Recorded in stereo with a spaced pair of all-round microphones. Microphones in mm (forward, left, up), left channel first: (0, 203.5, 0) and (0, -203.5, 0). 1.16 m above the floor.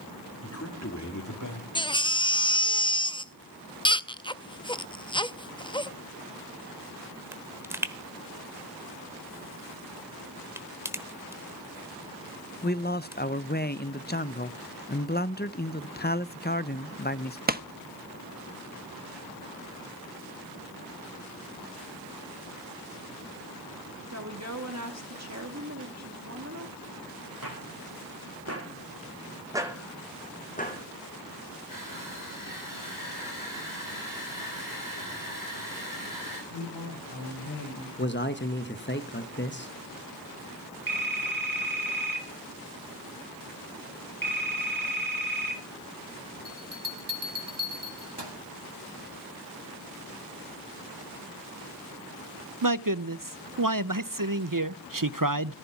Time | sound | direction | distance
0.4 | a man speaking | 35° left (ahead or behind) | 3 m
1.8 | a baby crying | 10° left (ahead or behind) | 0.6 m
7.3 | a pop | 5° right (ahead or behind) | 1.2 m
12.6 | a man speaking | 25° left (ahead or behind) | 0.6 m
17.5 | a pop | 25° right (ahead or behind) | 0.8 m
24.1 | a woman speaking | 40° right (ahead or behind) | 2 m
27.4 | footsteps | 55° right (ahead or behind) | 3.5 m
31.7 | crushing | 55° left (ahead or behind) | 8 m
36.5 | a man speaking | 75° left (ahead or behind) | 8 m
38.0 | a man speaking | 25° left (ahead or behind) | 1.1 m
40.9 | a phone ringing | 50° left (ahead or behind) | 4 m
46.5 | a bell | 85° right | 2.5 m
52.6 | a man speaking | 55° right (ahead or behind) | 0.6 m